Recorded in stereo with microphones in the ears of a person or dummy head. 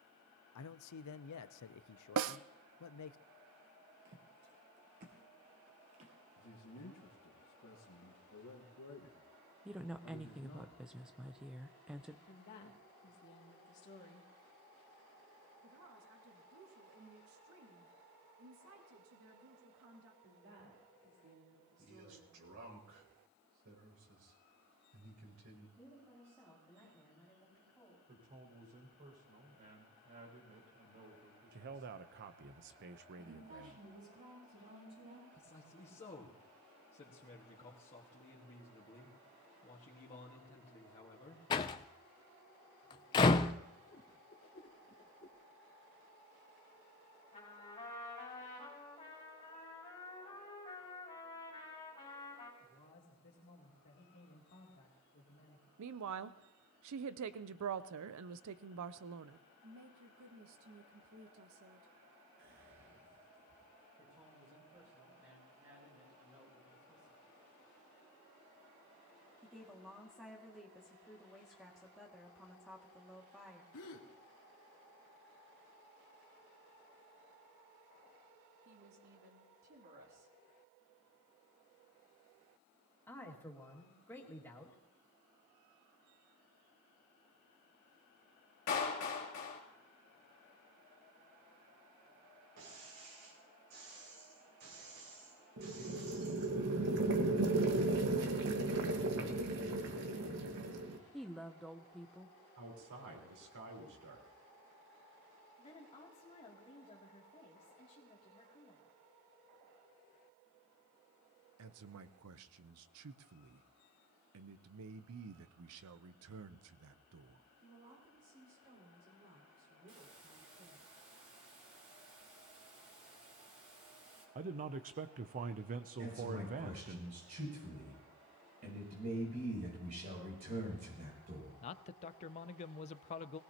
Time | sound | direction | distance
0.6 | a man speaking | 85° left | 0.5 m
2.2 | a snare drum | 75° right (ahead or behind) | 0.5 m
4.0 | footsteps | 55° right (ahead or behind) | 2.5 m
6.4 | a man speaking | 85° left | 1.6 m
9.7 | a woman speaking | 5° right (ahead or behind) | 0.6 m
12.3 | a woman speaking | 55° left (ahead or behind) | 2.0 m
15.6 | a woman speaking | 75° right (ahead or behind) | 2.0 m
20.2 | a woman speaking | 70° right (ahead or behind) | 4.5 m
21.8 | a man speaking | 85° right | 6 m
25.8 | a woman speaking | 5° left (ahead or behind) | 9 m
28.1 | a man speaking | 35° right (ahead or behind) | 5.5 m
31.5 | a man speaking | 50° right (ahead or behind) | 0.8 m
33.2 | a woman speaking | 35° right (ahead or behind) | 9.5 m
35.3 | a man speaking | 30° left (ahead or behind) | 1.7 m
41.5 | a door slam | 25° left (ahead or behind) | 0.5 m
43.8 | a whoosh | 35° left (ahead or behind) | 2 m
47.3 | a trumpet | 25° left (ahead or behind) | 5.5 m
52.6 | a man speaking | 45° left (ahead or behind) | 3 m
55.8 | a woman speaking | 75° right (ahead or behind) | 0.6 m
59.6 | a woman speaking | 80° right | 1.6 m
62.4 | whispering | 50° right (ahead or behind) | 1.8 m
64.0 | a man speaking | 15° right (ahead or behind) | 7.5 m
69.4 | a woman speaking | centre (ahead or behind) | 2 m
73.7 | a gasp | 75° left (ahead or behind) | 2.5 m
78.7 | a woman speaking | 50° right (ahead or behind) | 3 m
83.1 | a man speaking | 10° left (ahead or behind) | 2.5 m
88.7 | a clap | 55° left (ahead or behind) | 3 m
92.6 | breaking glass | 60° right (ahead or behind) | 8.5 m
95.6 | boiling | 60° right (ahead or behind) | 1.5 m
101.1 | a woman speaking | 5° left (ahead or behind) | 0.7 m
102.6 | a man speaking | 90° right | 4 m
105.6 | a woman speaking | 25° left (ahead or behind) | 2.5 m
111.6 | a man speaking | 80° right | 0.7 m
117.6 | a woman speaking | 35° right (ahead or behind) | 5.5 m
119.9 | a hiss | 35° right (ahead or behind) | 2 m
124.3 | a man speaking | 35° right (ahead or behind) | 0.5 m
126.0 | a man speaking | 40° right (ahead or behind) | 7 m
131.6 | a man speaking | 35° left (ahead or behind) | 0.5 m